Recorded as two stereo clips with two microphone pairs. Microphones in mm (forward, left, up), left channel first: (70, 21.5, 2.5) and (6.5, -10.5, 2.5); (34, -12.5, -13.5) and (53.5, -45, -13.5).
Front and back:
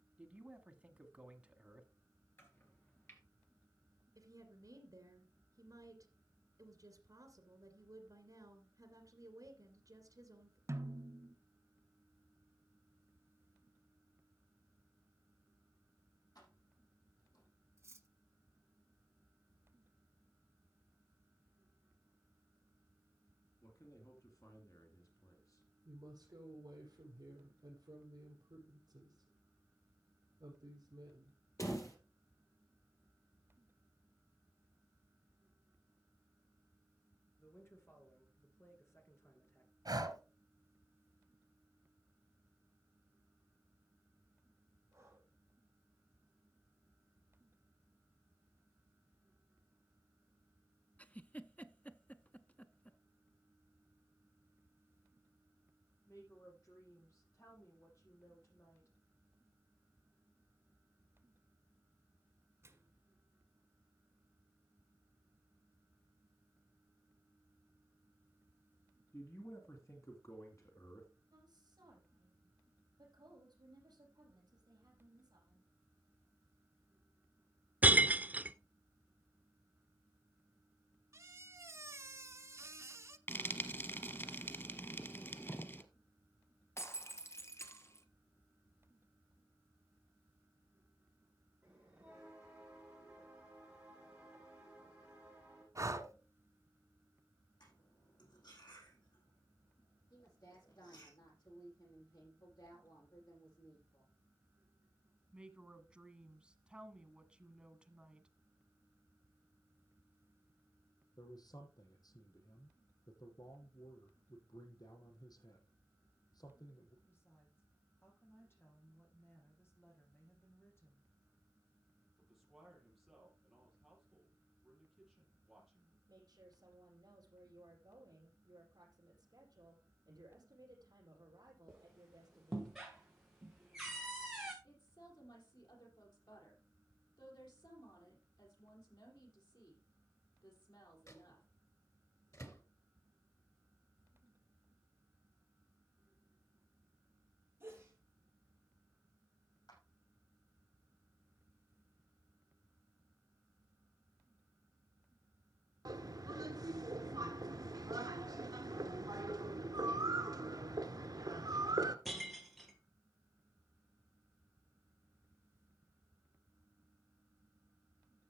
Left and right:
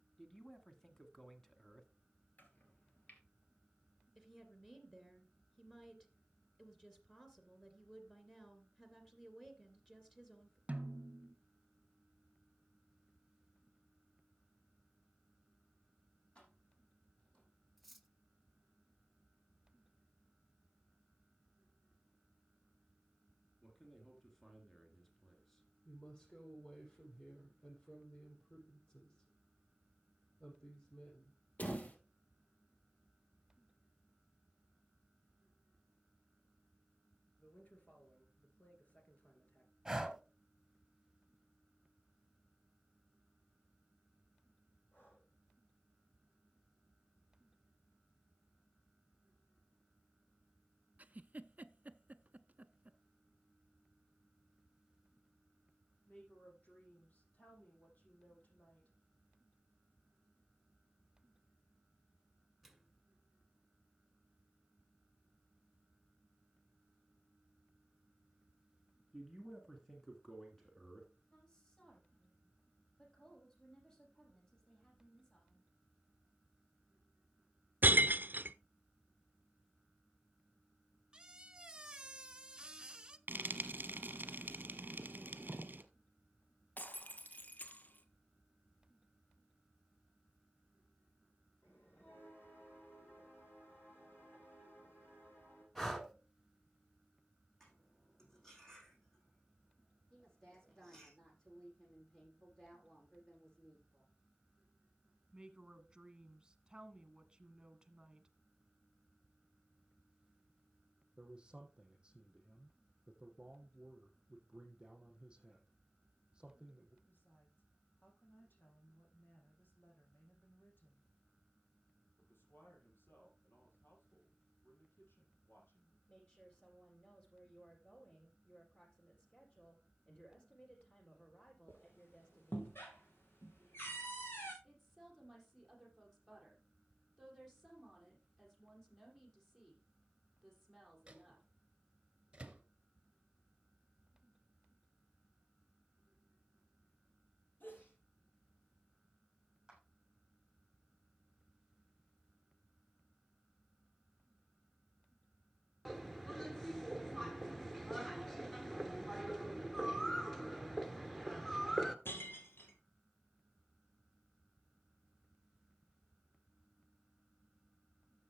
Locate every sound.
0.2 s a man speaking: straight behind, 1.3 m
2.4 s chopping: 80° left, 3 m
4.2 s a woman speaking: 165° right, 2.5 m
10.7 s a snare drum: 110° right, 1.0 m
16.4 s keys jangling: 55° left, 5 m
17.8 s cutlery clinking: 145° right, 0.7 m
23.6 s a man speaking: 35° left, 2.5 m
25.9 s a woman speaking: straight behind, 4.5 m
31.6 s a door slam: 70° left, 3.5 m
37.4 s a man speaking: 75° left, 3.5 m
39.9 s breathing: 135° right, 1.3 m
44.9 s breathing: 155° left, 6 m
51.0 s a giggle: 35° right, 0.5 m
56.1 s a woman speaking: 70° left, 6 m
62.6 s a microwave: 150° right, 1.6 m
69.1 s a man speaking: 35° left, 1.8 m
71.3 s a woman speaking: 170° right, 5 m
77.8 s breaking glass: 85° right, 0.6 m
81.1 s a squeak: 115° right, 0.7 m
83.3 s frying: 30° right, 1.3 m
86.8 s breaking glass: 75° left, 1.5 m
91.6 s a bell: 135° left, 7 m
95.8 s breathing: 155° right, 1.2 m
97.6 s cutlery clinking: 40° left, 6 m
100.1 s a woman speaking: 45° left, 9 m
105.3 s a woman speaking: 90° right, 1.6 m
111.2 s a man speaking: 5° left, 6.5 m
117.0 s a woman speaking: 85° left, 6 m
122.2 s a man speaking: 120° left, 6 m
126.1 s a woman speaking: 175° left, 5 m
131.7 s a squeak: 125° left, 4.5 m
134.6 s a woman speaking: 30° left, 6.5 m
141.1 s a microwave: 5° right, 1.8 m
147.6 s a sneeze: 150° left, 5 m
149.7 s a clap: 15° left, 6.5 m
155.8 s a bird: 155° right, 1.2 m
162.1 s breaking glass: 115° left, 2.5 m